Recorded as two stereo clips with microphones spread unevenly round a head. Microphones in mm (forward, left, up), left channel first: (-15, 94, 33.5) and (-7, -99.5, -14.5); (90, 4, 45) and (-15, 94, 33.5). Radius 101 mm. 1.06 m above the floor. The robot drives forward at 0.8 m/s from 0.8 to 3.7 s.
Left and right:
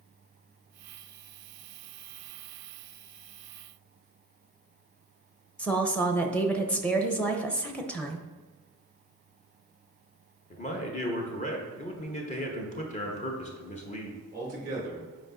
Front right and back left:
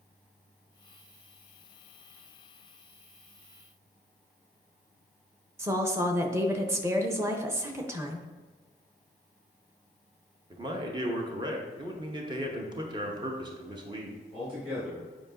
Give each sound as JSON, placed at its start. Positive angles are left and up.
{"t": 5.6, "sound": "a woman speaking", "azimuth_deg": -170, "distance_m": 0.7}
{"t": 10.5, "sound": "a man speaking", "azimuth_deg": 145, "distance_m": 0.9}
{"t": 14.3, "sound": "a man speaking", "azimuth_deg": -160, "distance_m": 2.5}